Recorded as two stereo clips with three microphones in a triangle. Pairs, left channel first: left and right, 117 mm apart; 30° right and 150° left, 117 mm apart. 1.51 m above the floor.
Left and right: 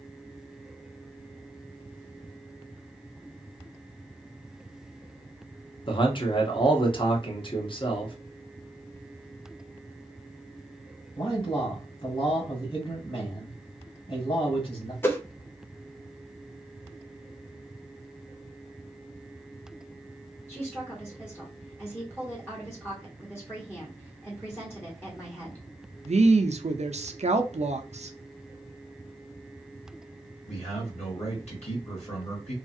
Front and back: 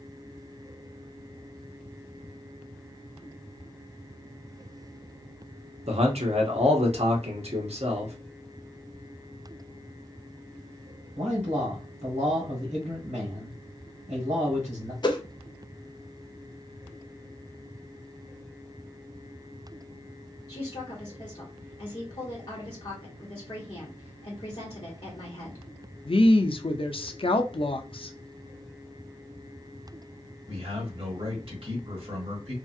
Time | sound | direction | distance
5.9 | a man speaking | 130° left | 0.9 m
11.2 | a man speaking | 135° left | 1.6 m
15.0 | a whoosh | 20° left | 0.5 m
20.5 | a woman speaking | 15° left | 1.2 m
26.1 | a woman speaking | 70° right | 0.5 m
30.5 | a man speaking | 110° left | 1.6 m